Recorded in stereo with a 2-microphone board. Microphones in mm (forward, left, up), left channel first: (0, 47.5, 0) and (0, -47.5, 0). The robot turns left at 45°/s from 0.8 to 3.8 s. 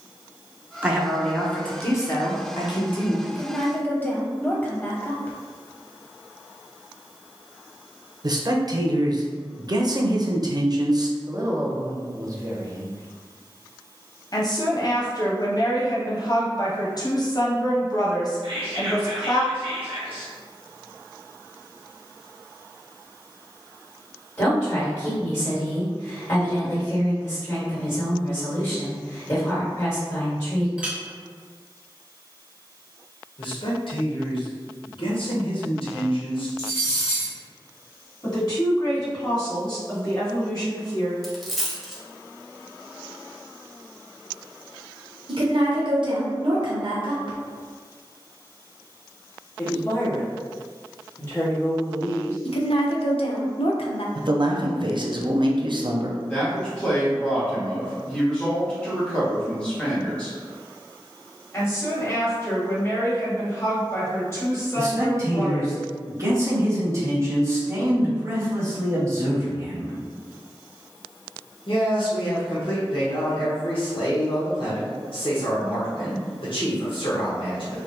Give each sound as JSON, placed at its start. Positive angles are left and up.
{"t": 0.8, "sound": "a woman speaking", "azimuth_deg": -160, "distance_m": 0.8}
{"t": 3.3, "sound": "a woman speaking", "side_deg": 0, "distance_m": 0.5}
{"t": 8.2, "sound": "a man speaking", "side_deg": -45, "distance_m": 0.6}
{"t": 11.3, "sound": "a woman speaking", "side_deg": -35, "distance_m": 0.8}
{"t": 14.3, "sound": "a woman speaking", "side_deg": 45, "distance_m": 0.6}
{"t": 18.4, "sound": "whispering", "side_deg": -65, "distance_m": 1.2}
{"t": 24.4, "sound": "a woman speaking", "side_deg": 30, "distance_m": 1.9}
{"t": 30.8, "sound": "a clink", "side_deg": -10, "distance_m": 0.7}
{"t": 33.4, "sound": "a man speaking", "side_deg": 70, "distance_m": 1.1}
{"t": 36.6, "sound": "cutlery clinking", "side_deg": -35, "distance_m": 1.2}
{"t": 38.2, "sound": "a woman speaking", "side_deg": 40, "distance_m": 1.9}
{"t": 41.2, "sound": "a dropped coin", "side_deg": 0, "distance_m": 0.7}
{"t": 45.3, "sound": "a woman speaking", "side_deg": -60, "distance_m": 0.8}
{"t": 49.6, "sound": "a woman speaking", "side_deg": 25, "distance_m": 1.0}
{"t": 52.5, "sound": "a woman speaking", "side_deg": 80, "distance_m": 0.6}
{"t": 54.1, "sound": "a man speaking", "side_deg": -55, "distance_m": 0.5}
{"t": 56.3, "sound": "a man speaking", "side_deg": 10, "distance_m": 1.0}
{"t": 61.5, "sound": "a woman speaking", "side_deg": 25, "distance_m": 2.0}
{"t": 64.8, "sound": "a man speaking", "side_deg": -35, "distance_m": 1.6}
{"t": 71.7, "sound": "a man speaking", "side_deg": 60, "distance_m": 1.0}